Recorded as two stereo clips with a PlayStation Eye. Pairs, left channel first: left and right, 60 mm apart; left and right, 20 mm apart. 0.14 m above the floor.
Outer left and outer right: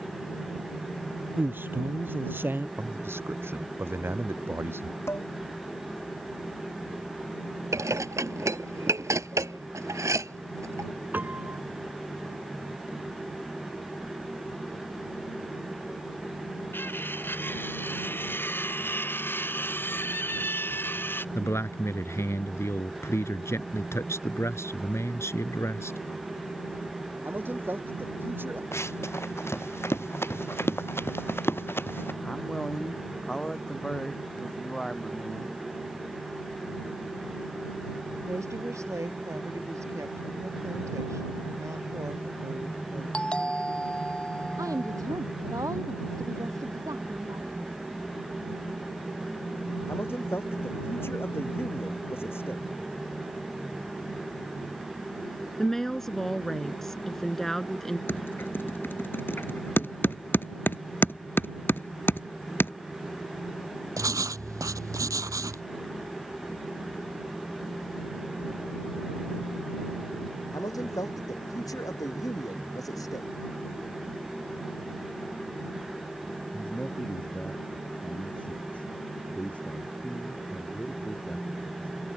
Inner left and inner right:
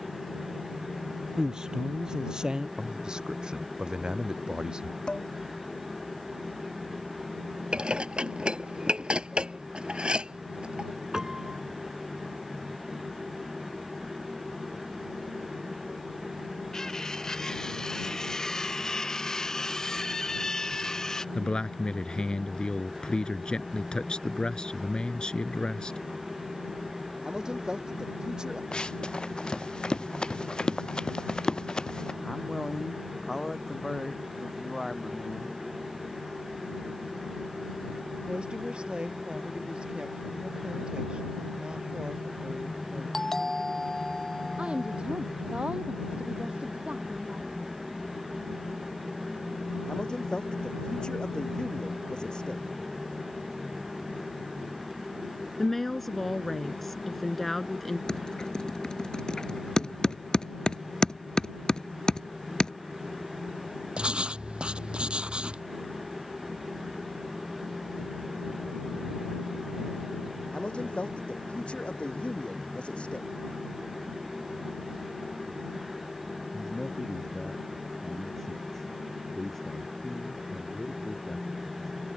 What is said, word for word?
Whose stones and sand are a description of inanimate bodies. The black mitted hand of the old pleader gently touched the breast of the man she had dressed. Hamilton felt that the future of I'm willing. Call it the bird if you are, my man. Most of your slave property was kept in the plantation, not far from where you lived. I indeed wondered at all of us, but he dressed exactly like me. Hamilton felt that the future of the Union was at stake. The males of all ranks, if endowed with in Hamilton felt that the future of the Union was at stake. His method is that he would change based on key and political factors.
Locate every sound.
1.4 s a man speaking: 35° right (ahead or behind)
2.8 s a man speaking: 40° right (ahead or behind)
5.1 s dishes clattering: 45° left (ahead or behind)
7.7 s dishes clattering: 60° right (ahead or behind)
11.1 s a piano: 30° right (ahead or behind)
16.7 s cutlery clinking: 35° left (ahead or behind)
21.4 s a man speaking: 50° left (ahead or behind)
27.2 s a man speaking: 35° right (ahead or behind)
28.7 s running footsteps: 45° left (ahead or behind); by 32.1 s 35° left (ahead or behind)
32.2 s a man speaking: 10° left (ahead or behind)
38.2 s a woman speaking: 55° right (ahead or behind)
43.1 s a doorbell: 15° left (ahead or behind)
44.6 s a woman speaking: 70° right (ahead or behind)
49.9 s a man speaking: 40° left (ahead or behind)
55.6 s a woman speaking: 5° left (ahead or behind)
58.1 s typing on a keyboard: 40° left (ahead or behind)
64.0 s writing: 75° right (ahead or behind)
70.5 s a man speaking: 80° left
76.5 s a man speaking: 25° left (ahead or behind)